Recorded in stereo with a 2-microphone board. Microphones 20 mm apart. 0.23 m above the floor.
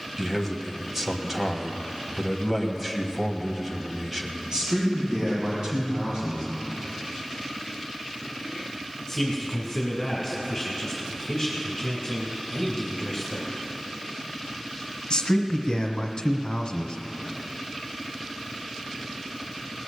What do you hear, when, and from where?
0.2 s a man speaking: 15° right (ahead or behind), 1.5 m
4.5 s a man speaking: 40° right (ahead or behind), 7 m
9.1 s a man speaking: 15° left (ahead or behind), 2.5 m
15.1 s a man speaking: 50° left (ahead or behind), 1.4 m